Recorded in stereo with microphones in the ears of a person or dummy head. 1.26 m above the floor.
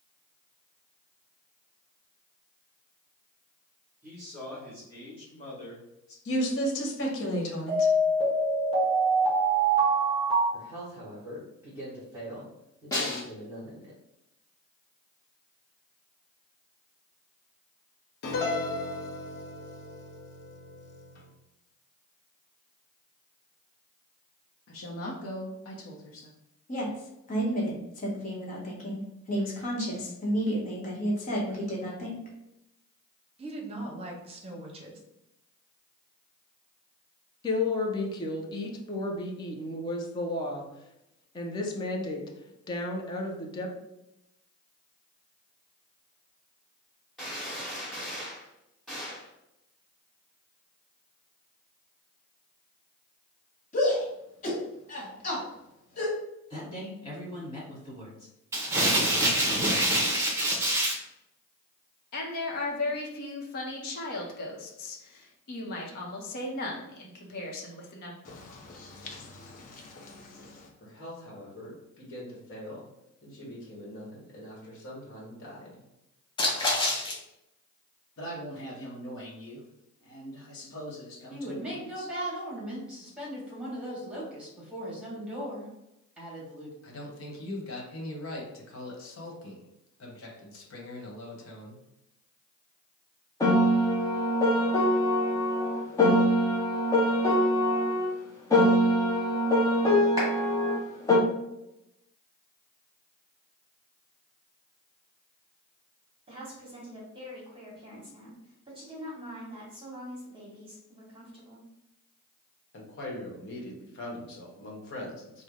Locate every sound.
4.0 s a man speaking: 5° right (ahead or behind), 1.2 m; by 6.2 s 55° left (ahead or behind), 1.2 m
6.2 s a woman speaking: 65° left (ahead or behind), 1.2 m
7.7 s an alarm: 30° right (ahead or behind), 1.4 m
10.5 s a man speaking: 15° right (ahead or behind), 1.3 m
12.9 s a snare drum: 20° left (ahead or behind), 1.0 m
18.2 s a piano: 60° left (ahead or behind), 0.7 m
24.7 s a woman speaking: 90° left, 0.6 m
26.7 s a woman speaking: 40° left (ahead or behind), 1.0 m
33.4 s a woman speaking: 35° right (ahead or behind), 0.7 m
37.4 s a woman speaking: 25° left (ahead or behind), 0.6 m
47.2 s a gunshot: 5° left (ahead or behind), 1.2 m
53.7 s a shout: 45° left (ahead or behind), 1.8 m
56.5 s a man speaking: 30° left (ahead or behind), 1.6 m
58.5 s crumpling: 10° right (ahead or behind), 0.6 m
62.1 s a woman speaking: 55° left (ahead or behind), 0.8 m
68.2 s a bird: 45° left (ahead or behind), 0.7 m
70.8 s a man speaking: 50° left (ahead or behind), 1.3 m
76.4 s a splash: 25° left (ahead or behind), 0.5 m
78.2 s a man speaking: 65° left (ahead or behind), 0.9 m
81.3 s a woman speaking: 5° right (ahead or behind), 1.3 m
86.8 s a man speaking: 85° left, 1.1 m
93.4 s a piano: 15° left (ahead or behind), 0.6 m
100.2 s a clap: 25° right (ahead or behind), 1.5 m
106.3 s a woman speaking: 25° right (ahead or behind), 1.2 m
112.7 s a man speaking: 70° left (ahead or behind), 1.0 m